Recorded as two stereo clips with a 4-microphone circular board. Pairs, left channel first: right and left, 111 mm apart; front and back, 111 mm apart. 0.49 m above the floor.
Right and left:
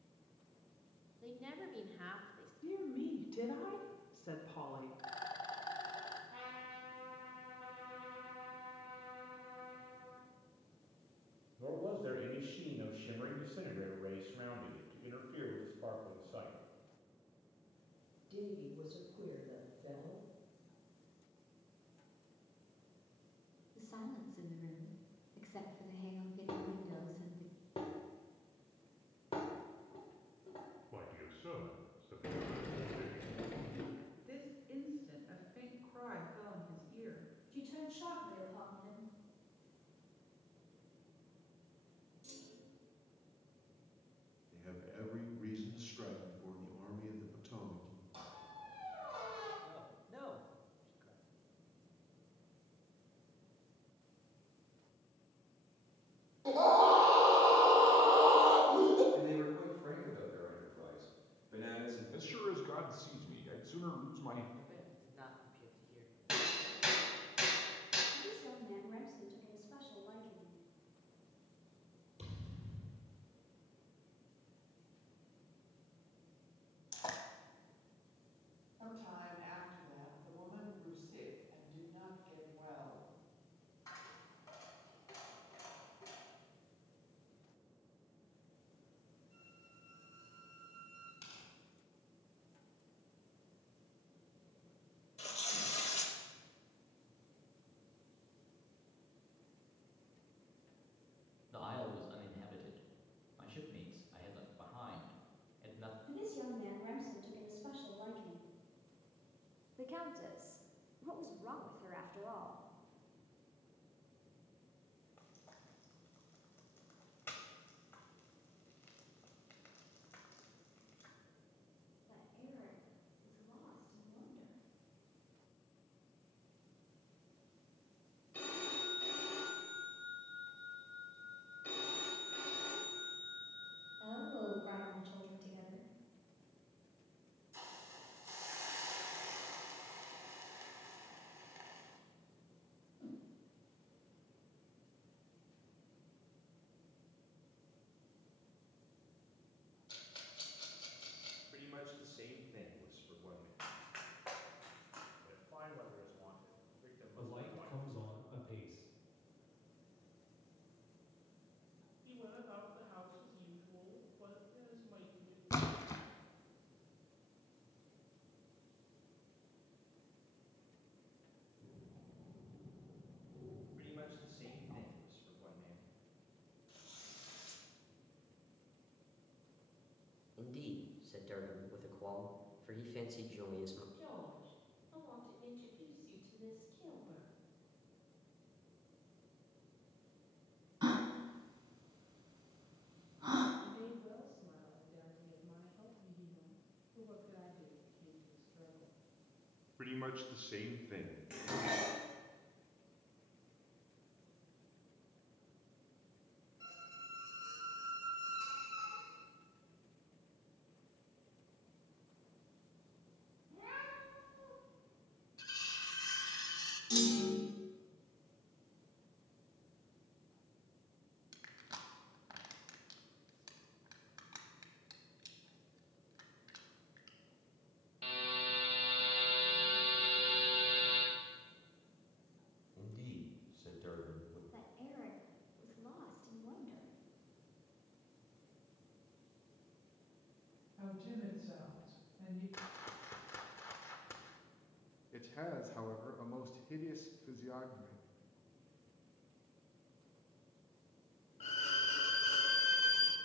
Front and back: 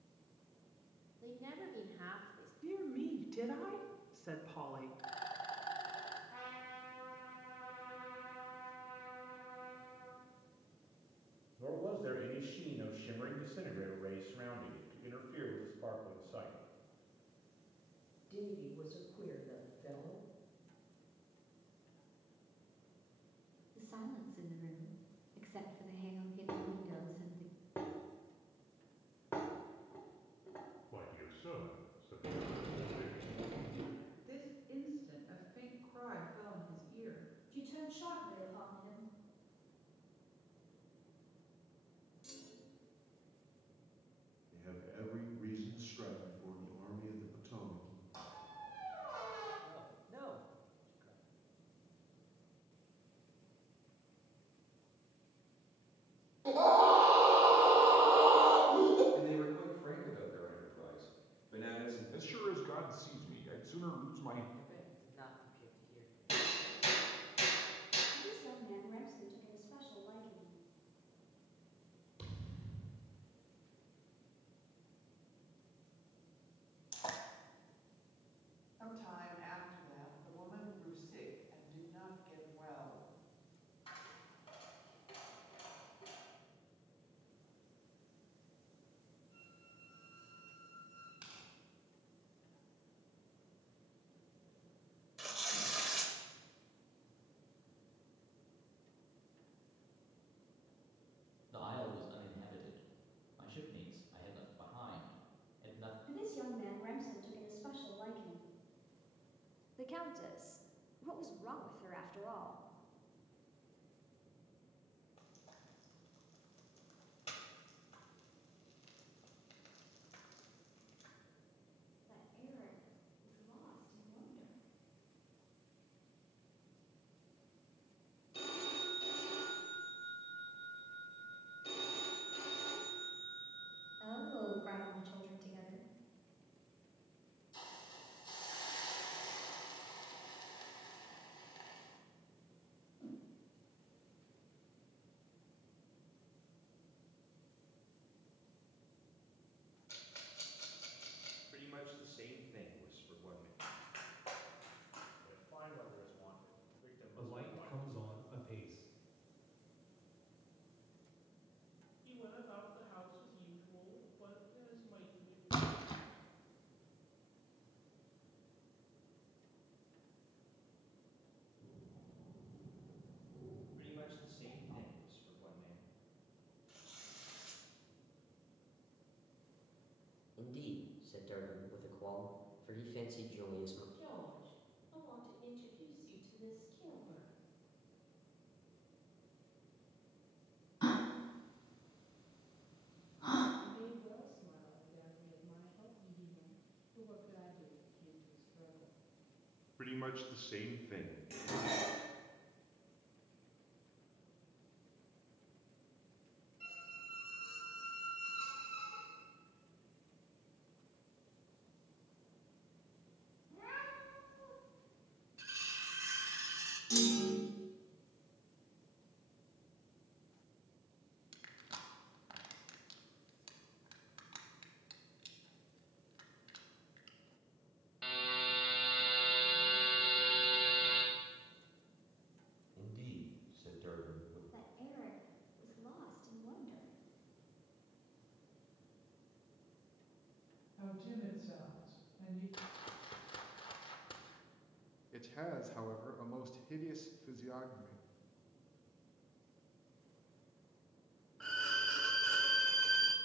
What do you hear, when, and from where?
1.2 s a woman speaking: 160° left, 0.8 m
2.6 s a woman speaking: 95° right, 1.0 m
5.0 s a rattle: 40° right, 0.5 m
6.3 s a trumpet: 65° left, 3 m
11.6 s a man speaking: 120° left, 1.6 m
18.3 s a woman speaking: 70° left, 2.5 m
23.8 s a woman speaking: 120° right, 1.1 m
26.5 s dishes clattering: 65° right, 1.2 m
30.9 s a man speaking: 25° left, 0.9 m
32.2 s a sliding door: 160° right, 1.3 m
34.0 s a woman speaking: 155° left, 1.6 m
37.5 s a woman speaking: 5° right, 3.5 m
42.2 s a clunk: 95° left, 0.8 m
44.5 s a man speaking: 170° left, 1.4 m
48.1 s a squeak: 60° left, 3 m
49.6 s a man speaking: 170° left, 0.7 m
56.5 s a scream: 125° left, 1.6 m
59.1 s a man speaking: 35° left, 3.5 m
62.1 s a man speaking: 50° right, 1.0 m
64.5 s a man speaking: 25° left, 1.2 m
66.3 s hammering: 5° left, 1.5 m
68.1 s a woman speaking: 40° right, 2.5 m
72.2 s a thud: 85° left, 3 m
76.9 s frying: 40° right, 0.8 m
78.8 s a woman speaking: 80° left, 3 m
83.9 s a dropped coin: 30° right, 1.7 m
89.3 s a squeak: 40° right, 2.5 m
91.2 s tearing paper: 100° right, 1.5 m
95.2 s tearing paper: 90° right, 0.9 m
101.5 s a man speaking: 165° left, 1.5 m
106.1 s a woman speaking: 80° left, 2.5 m
109.8 s a woman speaking: 80° left, 0.8 m
115.2 s frying: 20° right, 1.1 m
122.1 s a woman speaking: 55° right, 1.8 m
128.3 s a phone ringing: 15° right, 1.4 m
134.0 s a woman speaking: 85° left, 2.5 m
137.5 s a hiss: 30° left, 0.7 m
143.0 s a whoosh: 50° right, 1.8 m
149.9 s a rattle: 60° right, 1.1 m
151.5 s a man speaking: 120° left, 1.0 m
153.6 s running footsteps: 5° right, 3 m; by 155.1 s 30° left, 1.8 m
155.2 s a man speaking: 30° left, 1.6 m
157.2 s a man speaking: 80° right, 1.8 m
162.0 s a woman speaking: 35° left, 2.5 m
165.5 s a splash: 35° right, 0.6 m
171.6 s breathing: 5° left, 2 m
173.8 s a man speaking: 15° left, 3 m
176.7 s tearing paper: 95° right, 1.5 m
180.4 s a man speaking: straight ahead, 1.2 m
183.9 s a woman speaking: 15° right, 2 m
190.8 s a gasp: 45° left, 0.8 m
193.6 s a woman speaking: 20° left, 3 m
199.8 s a man speaking: 45° left, 0.8 m
201.3 s dishes clattering: 10° left, 1.6 m
206.6 s a squeak: 35° left, 0.7 m
213.5 s a cat meowing: 65° left, 2.5 m
215.4 s cutlery clinking: 130° right, 0.5 m
216.9 s a clunk: 50° right, 0.6 m
221.3 s crushing: 145° left, 0.6 m
228.0 s a buzzer: 90° left, 1.1 m
232.8 s a man speaking: 135° right, 1.9 m
234.5 s a woman speaking: 35° right, 1.5 m
240.8 s a woman speaking: 25° left, 3.5 m
242.5 s a whoosh: 25° right, 0.5 m
245.1 s a man speaking: 70° right, 0.7 m
251.4 s a violin: 85° right, 0.8 m